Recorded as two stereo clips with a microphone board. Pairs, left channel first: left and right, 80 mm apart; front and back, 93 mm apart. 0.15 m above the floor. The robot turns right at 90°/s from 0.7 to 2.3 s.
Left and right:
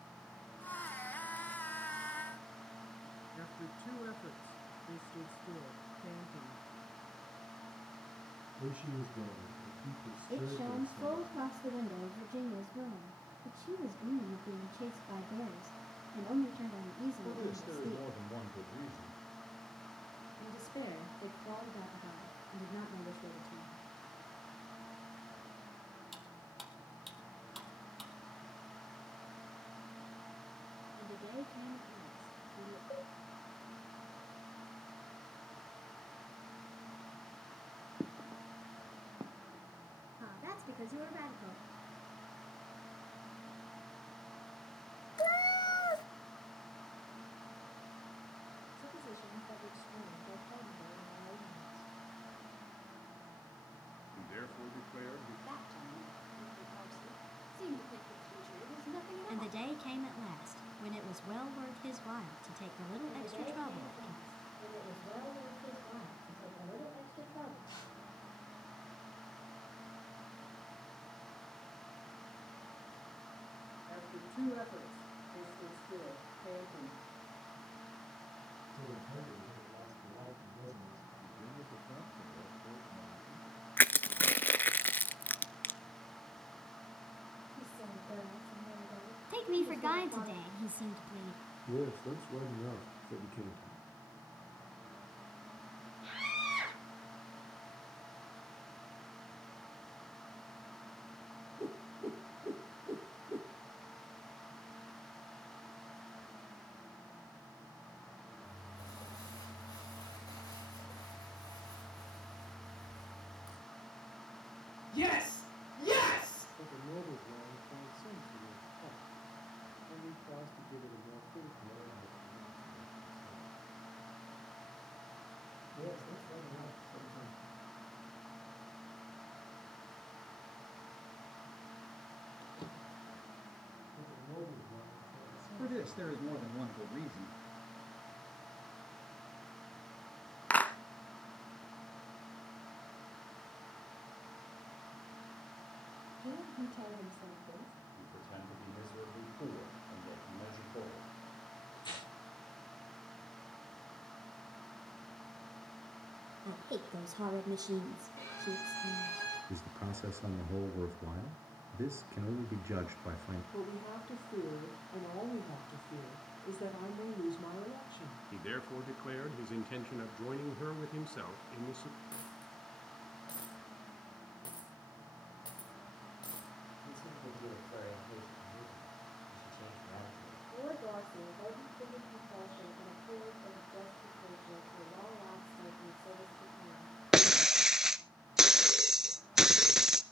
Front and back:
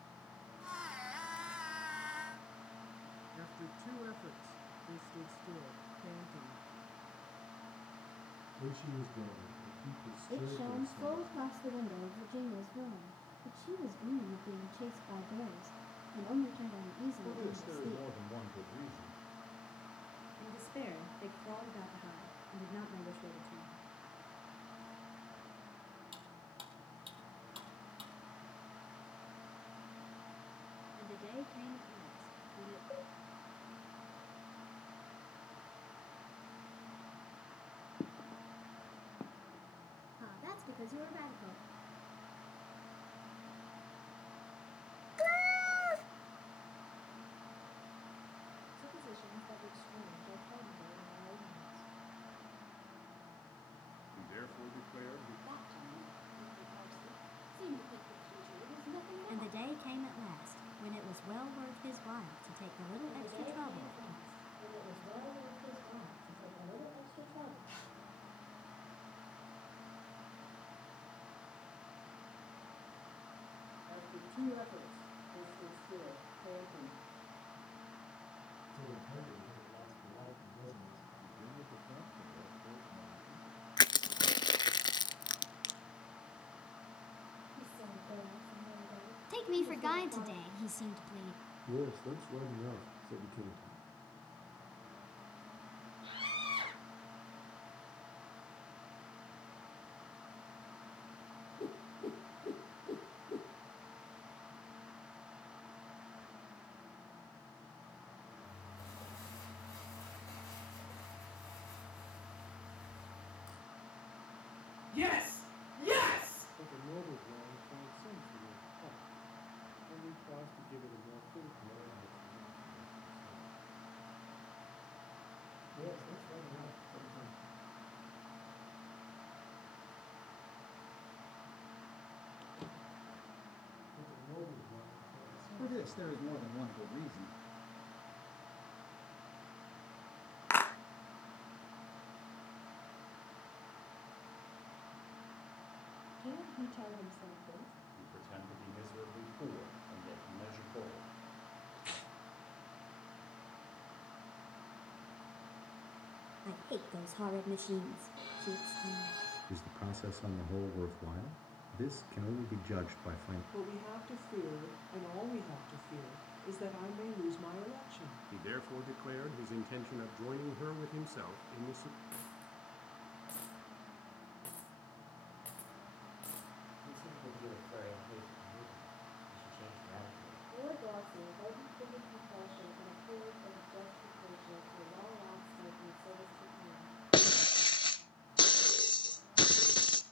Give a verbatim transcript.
After two efforts, they stood still, panting. Where she was going, the people stood. It shone full across the window of Virginia's room, but she was dreaming of being chased by bears, and only turned uneasily well, in her sleep. There more than one good reason. In despair, they crawled about the hive and did not notice their return. And the day came at last. She looked. Ah, that's because you're a radical. Suppositions that were extreme, both plausible and irrational. You therefore declared that that time, Mister Parsley seemed to think the future was nothing wrong. And the day came at last, when it was well worth his while to take the little and extra trouble. When it was well worth his while to take a little extra trouble. After two efforts, they stood still, panting. So the party had lost the life and business. Begin with the front door, Take me for guide today, he seemed to plead. Yes, let's let me out, said the king. Yes! Yes! But the noble one found sense in his heart, and we paused to give it a more critical analysis. Yes, that's right enough. But the noble one for this, there is more than one good reason. Where did he tell himself this? You pretend to be miserably poor and yet never poor. I hate those horrid machines, she exclaimed. Is the process on the whole worthwhile? This can only be judged by Frank. What we have to fear, and all we have to fear, is that I may lose my election. He therefore declared his intention of joining her with himself in the Supreme. Lord Darcy, ardent figured compulsion and appealed for the just proposal to allow lapse in service to him.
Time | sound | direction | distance
3.4 | a woman speaking | 140° left | 1.4 m
8.6 | a man speaking | 165° right | 7.5 m
10.3 | a woman speaking | 150° right | 3 m
17.2 | a man speaking | 50° left | 4 m
20.4 | a woman speaking | 65° left | 3 m
26.1 | cutlery clinking | straight behind | 2.5 m
31.0 | a woman speaking | 95° right | 2.5 m
32.9 | a cowbell | 80° left | 4.5 m
38.0 | footsteps | 5° right | 0.5 m
40.2 | a woman speaking | 135° right | 2 m
45.2 | a cat meowing | 100° left | 0.5 m
48.8 | a woman speaking | 135° left | 4.5 m
54.2 | a man speaking | 40° left | 2 m
55.5 | a woman speaking | 175° left | 6 m
59.3 | a woman speaking | 165° right | 1.2 m
63.1 | a woman speaking | 155° left | 6.5 m
67.7 | tearing paper | 70° left | 9 m
73.9 | a woman speaking | 150° left | 9 m
78.7 | a man speaking | 65° right | 4.5 m
81.2 | a man speaking | 150° left | 3 m
83.8 | crushing | 25° left | 0.5 m
87.6 | a woman speaking | 175° right | 6 m
89.3 | a woman speaking | 85° right | 1.2 m
91.7 | a man speaking | 150° left | 3.5 m
96.0 | a scream | 175° right | 4 m
101.6 | a whoosh | 30° right | 2.0 m
108.4 | crumpling | 55° left | 9.5 m
114.9 | a shout | 110° left | 9 m
116.6 | a man speaking | 70° left | 3 m
121.6 | a man speaking | 115° left | 6.5 m
125.7 | a man speaking | 55° left | 7.5 m
132.4 | a drawer | 90° left | 1.9 m
134.0 | a man speaking | 45° left | 7 m
135.6 | a man speaking | 15° right | 1.9 m
140.5 | a clap | 40° left | 0.9 m
146.2 | a woman speaking | 80° right | 4 m
147.9 | a man speaking | 85° left | 6 m
151.8 | tearing paper | 105° left | 7.5 m
156.4 | a woman speaking | 115° right | 3 m
158.2 | a violin | 150° left | 6 m
159.5 | a man speaking | 130° right | 2 m
163.5 | a woman speaking | 85° left | 4 m
168.3 | a man speaking | 160° left | 1.4 m
172.1 | a dropped coin | 70° left | 4 m
176.8 | a man speaking | 105° left | 7 m
180.5 | a woman speaking | 150° left | 6 m
187.1 | breaking glass | 5° right | 0.7 m